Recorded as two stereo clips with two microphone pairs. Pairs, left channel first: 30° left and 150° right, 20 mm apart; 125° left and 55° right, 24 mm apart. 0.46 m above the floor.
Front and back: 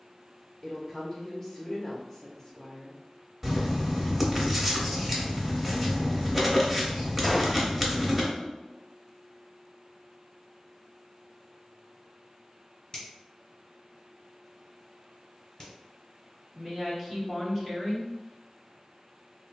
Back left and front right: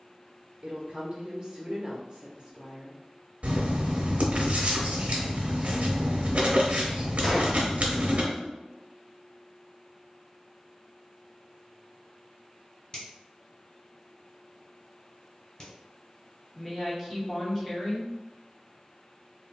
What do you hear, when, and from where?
0.6 s a woman speaking: 45° right, 1.3 m
3.4 s writing: 75° right, 0.8 m
7.2 s a gunshot: 100° right, 1.4 m
12.9 s a finger snap: 80° left, 1.4 m
16.5 s a woman speaking: 155° right, 1.0 m